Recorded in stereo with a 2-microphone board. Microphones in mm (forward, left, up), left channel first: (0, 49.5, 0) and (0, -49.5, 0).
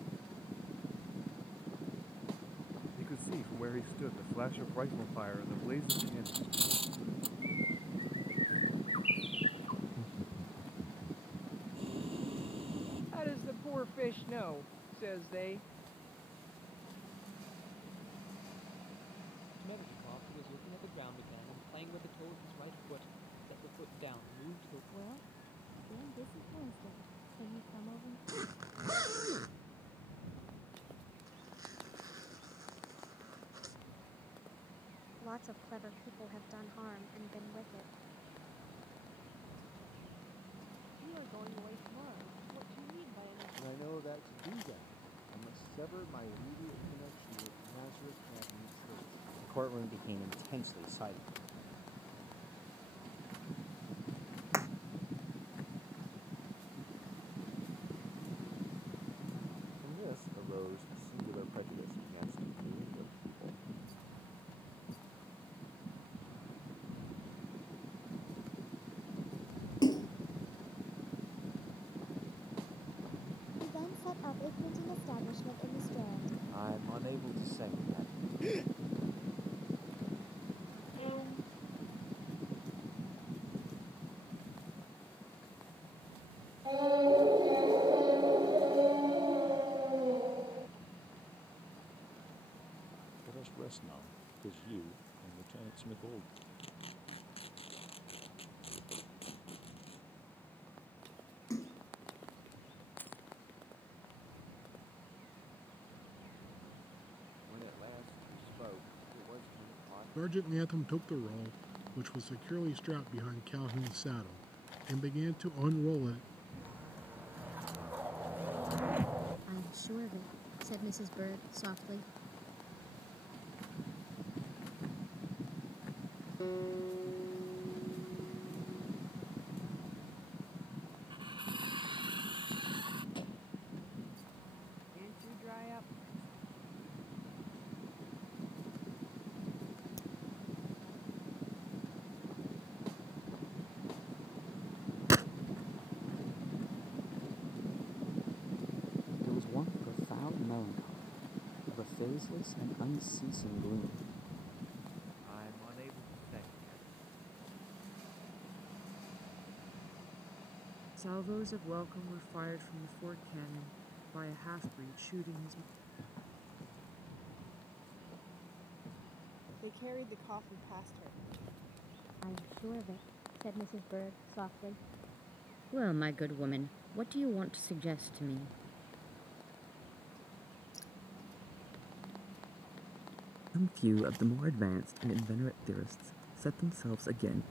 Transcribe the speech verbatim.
He could see from where he stood the flash of rifle fire and the blaze of cannon. How does the poor fish know? Says they. Metatron was looking at the ground again and playing with the toe of his right foot. Set the foot down, moved to the... Well, then this is Wednesday. Can you come over? Lots of clever people have done harm and been wicked. You are going away tomorrow. What do you mean by anything? I know that to do that, I must sever my immediate connection with Nazareth Avenue State. The courtroom became intensely silent. From this arose singular prejudice against New England people. Of a printing establishment in the Strand. I'm unable to say that. Let us rest now, because you and Lieutenant Smith Old. Sergeant Latham took the roll, which was securely strapped behind Calhoun's saddle, and began to unroll it. I'm sure of it, said Missus Bird softly. Can't you dry up? Melancholy, of a phaseless and unceasing gloom. I'm unable to think. Salvos of welcome were fired from the fort cannon by a half-breed shooting his... They carried the coffin past her. I'm sure of it, said Missus Bird softly. Well, my good woman, what do you want to suggest to me? Some few of the more advanced and inveterate theorists set themselves again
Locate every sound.
3.0 s a man speaking: 20° left (ahead or behind)
5.9 s cutlery clinking: 70° right (ahead or behind)
7.4 s a bird: 80° left
9.8 s laughter: 40° left (ahead or behind)
11.7 s boiling: 70° right (ahead or behind)
13.1 s a woman speaking: 15° left (ahead or behind)
19.6 s a man speaking: 80° left
24.9 s a woman speaking: 50° left (ahead or behind)
28.3 s a zipper: 40° right (ahead or behind)
35.2 s a woman speaking: 10° right (ahead or behind)
40.9 s a woman speaking: 70° right (ahead or behind)
43.6 s a man speaking: 60° left (ahead or behind)
49.4 s a man speaking: 25° right (ahead or behind)
54.5 s hammering: 30° right (ahead or behind)
59.8 s a man speaking: 75° right (ahead or behind)
64.9 s footsteps: 90° left; by 70.4 s 85° left
69.8 s a splash: 45° left (ahead or behind)
73.6 s a woman speaking: 40° left (ahead or behind)
76.5 s a man speaking: 30° right (ahead or behind)
78.4 s a gasp: 5° left (ahead or behind)
81.0 s a violin: 85° left
86.7 s a scream: 45° right (ahead or behind)
93.3 s a man speaking: 5° left (ahead or behind)
96.4 s tearing paper: 75° left (ahead or behind)
101.5 s a splash: 35° left (ahead or behind)
103.0 s keys jangling: 20° left (ahead or behind)
107.5 s a man speaking: 60° right (ahead or behind)
110.2 s a man speaking: 5° right (ahead or behind)
116.5 s a whoosh: 20° right (ahead or behind)
119.5 s a woman speaking: 35° right (ahead or behind)
126.4 s a guitar: 40° left (ahead or behind)
131.1 s cutlery clinking: 50° right (ahead or behind)
133.2 s a thud: 55° left (ahead or behind)
134.9 s a woman speaking: 25° right (ahead or behind)
140.0 s a crack: 35° left (ahead or behind)
145.1 s a gunshot: 30° right (ahead or behind)
149.2 s a man speaking: 55° left (ahead or behind)
155.2 s a man speaking: 15° right (ahead or behind)
161.0 s a woman speaking: 30° right (ahead or behind)
164.6 s footsteps: 45° left (ahead or behind); by 170.4 s 40° left (ahead or behind)
169.6 s a woman speaking: 40° right (ahead or behind)
172.2 s a woman speaking: 20° left (ahead or behind)
175.7 s a woman speaking: 15° right (ahead or behind)
180.7 s dripping: 35° left (ahead or behind)
183.5 s a man speaking: 30° right (ahead or behind)